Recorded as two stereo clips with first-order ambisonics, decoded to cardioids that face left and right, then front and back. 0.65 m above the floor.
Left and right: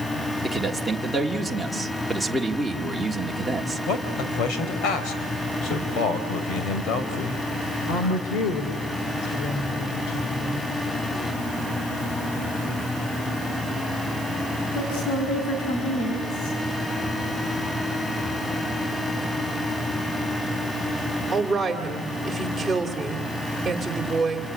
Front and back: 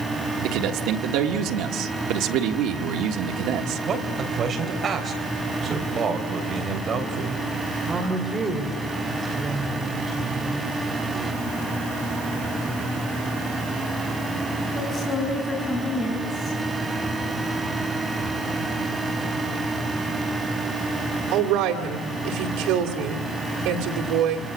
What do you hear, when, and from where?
0.4 s a man speaking: straight behind, 1.5 m
3.9 s a man speaking: 120° left, 3.5 m
7.9 s a woman speaking: 110° left, 3 m
14.8 s a woman speaking: 75° left, 5 m
21.3 s a woman speaking: straight behind, 2.5 m